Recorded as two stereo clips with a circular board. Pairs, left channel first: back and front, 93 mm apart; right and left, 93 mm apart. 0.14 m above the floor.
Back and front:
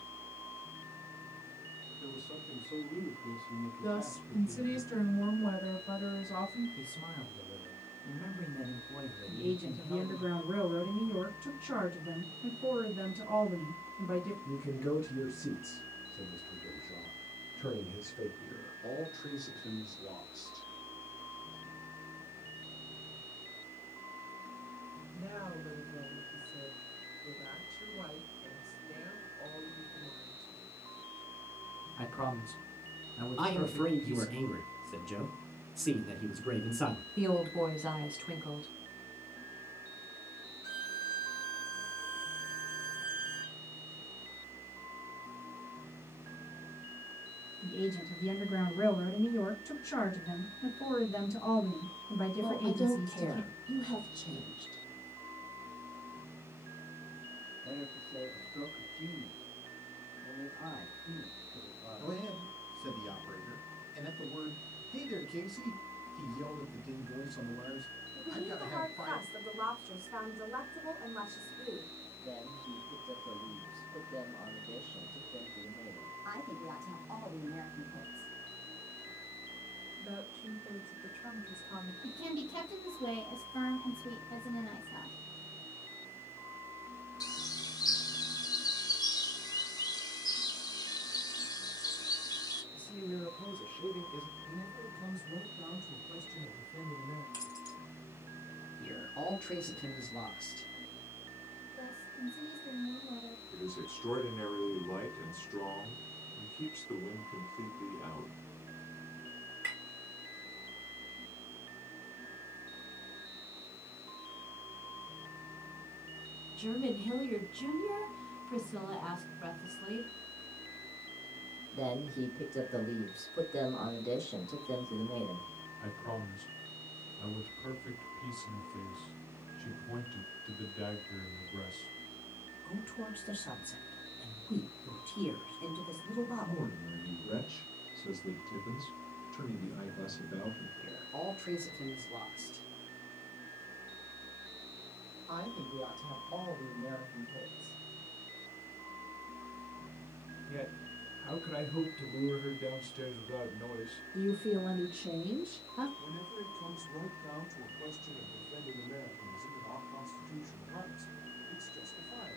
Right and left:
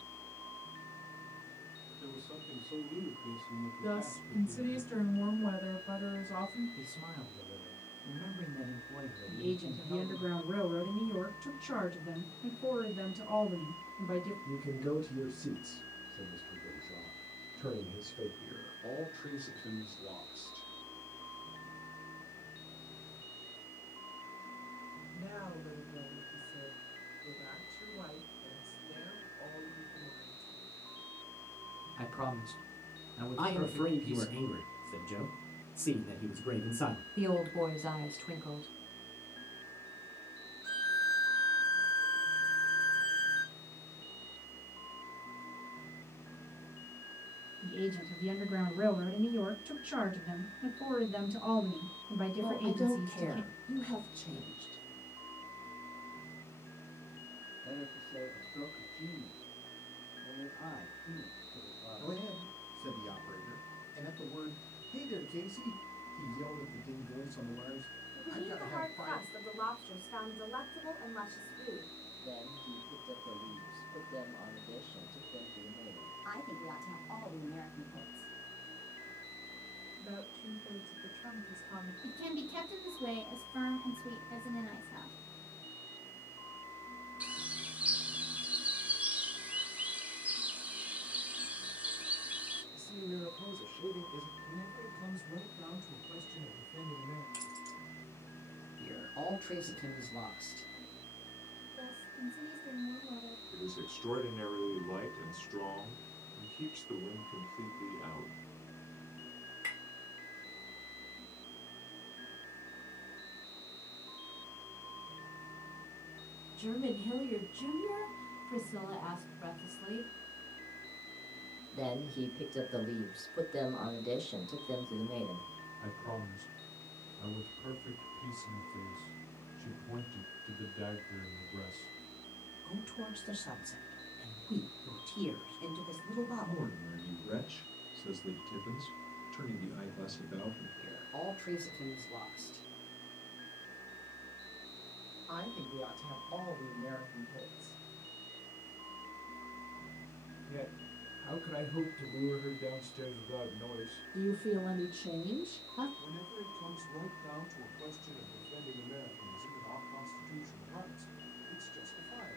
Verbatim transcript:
There was something so ludicrous in the Thus, in cities during warm weather, butter is often... He smiled a little, remembering that employed lady... The agent of the Underground Railroad in New York took charge of them and forwarded them to Albany, and by different... You can go to your seats, said Mister Grimshaw, turning his fakier. All trace of him is lost. Now, little brother, he said, go back to your wife and stamp all you can mind to. I promised. I would I am afraid you were angry, said Joe, seeing that he was grave and silent. The old boy's eyes twinkled. The agent of the Underground Railroad in New York took charge of them and forwarded them to Albany, and by different well, agencies... I don't care. You have changed. Better to say a stroke of genius. Only I, Phoenix, could have thought. Go ahead, said the operator, and at the word, hey there, Casey, he yelled at the dim voice on the wires. Beneath the hard crust of the lobsters found delectable and luscious food. Then he picked up the leaves, put them on a dish, and took them to the maid. I think we ought to have all the American pits. About two-thirds of the trunk is common. It can be kept in this way as firm and sweet as in an ice house. See, Mariposa, shaving isn't whenever it comes right down to a question of defending America. Here, all trace of him is lost. Thus, in cities during warm weather, it is extraordinarily light and strong, and keeps the wind completely out. German Hilliard Junior? Priscilla asked breathlessly. Then he picked up the leaves, put them on a dish, and took them to the maiden. I promised, and with perfect peace in her face, she pointed to the dagger in the breast. Go towards the sunset, and weep your tears into this little bottle. Mortimer, you wretch, says Lady Tippins, turning the eyeglass about. Here, all trace of him is lost. I think we ought to have all the American pits. Yet, how could I hope to lure her downstairs without noise? Do you feel any change? Huh? Whenever it comes right down to a question of defending Americans and our constitutional rights, it's justifiable.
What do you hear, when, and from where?
2.0 s a man speaking: 145° left, 2.0 m; by 4.8 s 55° right, 1.7 m
3.8 s a woman speaking: 145° right, 1.4 m
6.8 s a man speaking: 140° left, 1.1 m
9.3 s a woman speaking: 10° right, 1.2 m
14.4 s a man speaking: 125° left, 3 m
18.4 s a man speaking: 155° left, 2.0 m
25.1 s a woman speaking: 40° left, 2.5 m
32.0 s a man speaking: 165° right, 1.3 m
33.4 s a man speaking: 90° right, 1.3 m
37.2 s a woman speaking: 45° left, 1.1 m
40.6 s a violin: 145° right, 1.3 m
47.6 s a woman speaking: 155° left, 1.5 m
52.4 s a woman speaking: 160° right, 1.8 m
57.6 s a man speaking: 50° right, 1.8 m
62.0 s a man speaking: 90° right, 1.6 m
68.2 s a woman speaking: 35° right, 1.4 m
72.2 s a man speaking: 125° left, 2 m
76.2 s a woman speaking: 5° left, 1.6 m
80.0 s a woman speaking: 55° left, 2 m
82.0 s a woman speaking: 150° left, 1.7 m
87.2 s a bird: 160° left, 0.5 m
92.7 s a man speaking: 125° left, 1.2 m
94.4 s a man speaking: 20° left, 2 m
97.3 s keys jangling: 140° left, 2.5 m
98.8 s a man speaking: 125° right, 1.0 m
101.8 s a woman speaking: 145° left, 2.5 m
103.5 s a man speaking: 165° right, 1.7 m
109.6 s tapping: 45° left, 2 m
116.6 s a woman speaking: 105° right, 1.5 m
121.7 s a man speaking: 175° left, 1.6 m
125.8 s a man speaking: 95° left, 2.0 m
132.7 s a woman speaking: 155° right, 1.4 m
136.4 s a man speaking: straight behind, 1.6 m
140.8 s a man speaking: 40° right, 1.2 m
145.3 s a woman speaking: straight ahead, 1.6 m
150.5 s a man speaking: 105° right, 1.3 m
154.1 s a woman speaking: 70° left, 2.0 m
156.0 s a man speaking: 135° left, 2.5 m